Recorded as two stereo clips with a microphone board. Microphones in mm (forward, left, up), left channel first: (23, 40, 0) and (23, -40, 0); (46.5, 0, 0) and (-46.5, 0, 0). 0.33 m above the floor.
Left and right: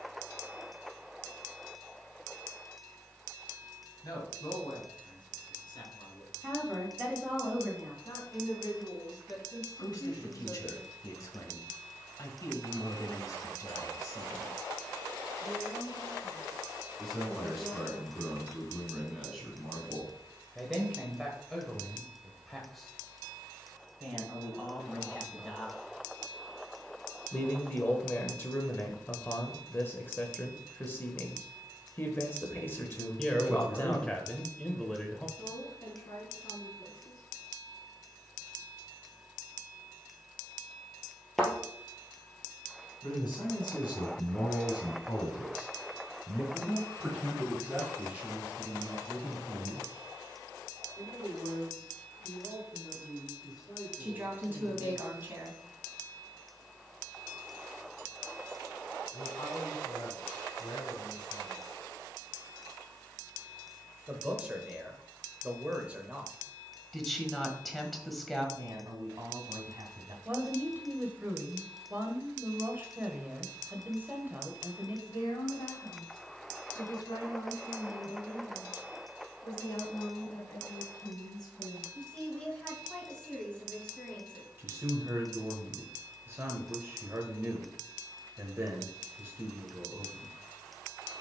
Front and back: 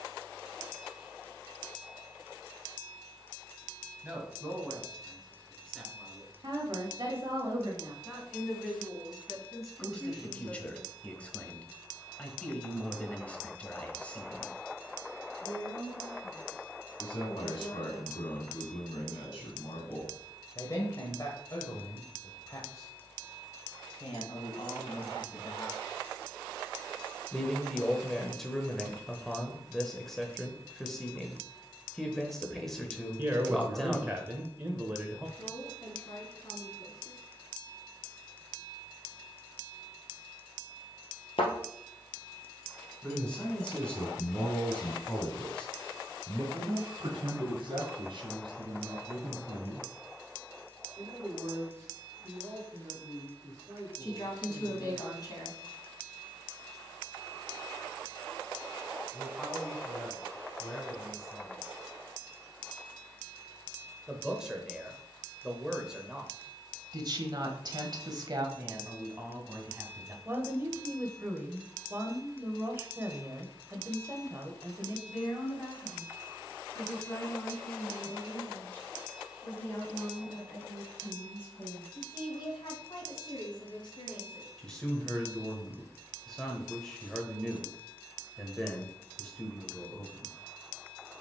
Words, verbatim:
No, go away. However, that is all over now. Not individuals, but Ghost of the future, he exclaimed. I fear you more than any spectre I have seen. The sapphire spark burned to a glimmering azure marble. They then came back overwhelmed with packs. Can we all go back to the house? Leaving the old man to ruminate upon this eccentric proceeding, he advanced a pace or two. Here was your own cabin in the Validity Hall. Roll and try to tell me places. But in the sciences of morals and politics, one cannot pretend to exactly choose the one not living for you. In other words, we ultimately decide. She dropped into a big armchair. We'll follow you forever, wherever you find. The books are there. The words are not. Did she not tempt the scout man? Are we all going to have to die? While the mutiny was brewing, Juan Le Roche-Ferrier had been sent out as the next there on the battlefield. With his right arm through the northern edge was the outline of Edward King's form. You see, we have had quite a series of experiences. She soon heard the door move, the sound of which she hardly knew, and then the studio door opened.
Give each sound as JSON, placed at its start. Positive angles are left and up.
{"t": 4.0, "sound": "a man speaking", "azimuth_deg": 115, "distance_m": 1.7}
{"t": 6.4, "sound": "a woman speaking", "azimuth_deg": 170, "distance_m": 1.9}
{"t": 8.1, "sound": "a woman speaking", "azimuth_deg": 90, "distance_m": 2.5}
{"t": 9.8, "sound": "a man speaking", "azimuth_deg": 70, "distance_m": 1.4}
{"t": 15.4, "sound": "a woman speaking", "azimuth_deg": 20, "distance_m": 1.2}
{"t": 17.0, "sound": "a man speaking", "azimuth_deg": -5, "distance_m": 4.0}
{"t": 20.6, "sound": "a man speaking", "azimuth_deg": 0, "distance_m": 1.2}
{"t": 24.0, "sound": "a man speaking", "azimuth_deg": 5, "distance_m": 3.0}
{"t": 27.3, "sound": "a man speaking", "azimuth_deg": 80, "distance_m": 0.9}
{"t": 33.2, "sound": "a man speaking", "azimuth_deg": 160, "distance_m": 0.9}
{"t": 35.4, "sound": "a woman speaking", "azimuth_deg": 45, "distance_m": 2.5}
{"t": 41.4, "sound": "a thud", "azimuth_deg": 0, "distance_m": 2.5}
{"t": 43.0, "sound": "a man speaking", "azimuth_deg": 75, "distance_m": 4.0}
{"t": 46.5, "sound": "a man speaking", "azimuth_deg": -170, "distance_m": 1.8}
{"t": 51.0, "sound": "a man speaking", "azimuth_deg": 130, "distance_m": 2.0}
{"t": 54.0, "sound": "a woman speaking", "azimuth_deg": -30, "distance_m": 2.5}
{"t": 59.1, "sound": "a man speaking", "azimuth_deg": 85, "distance_m": 3.0}
{"t": 64.1, "sound": "a man speaking", "azimuth_deg": -115, "distance_m": 1.0}
{"t": 66.9, "sound": "a woman speaking", "azimuth_deg": 175, "distance_m": 1.4}
{"t": 68.6, "sound": "a man speaking", "azimuth_deg": -120, "distance_m": 2.0}
{"t": 70.2, "sound": "a woman speaking", "azimuth_deg": -135, "distance_m": 1.3}
{"t": 75.1, "sound": "a woman speaking", "azimuth_deg": 65, "distance_m": 2.5}
{"t": 82.0, "sound": "a woman speaking", "azimuth_deg": 15, "distance_m": 2.5}
{"t": 84.6, "sound": "a man speaking", "azimuth_deg": -75, "distance_m": 1.1}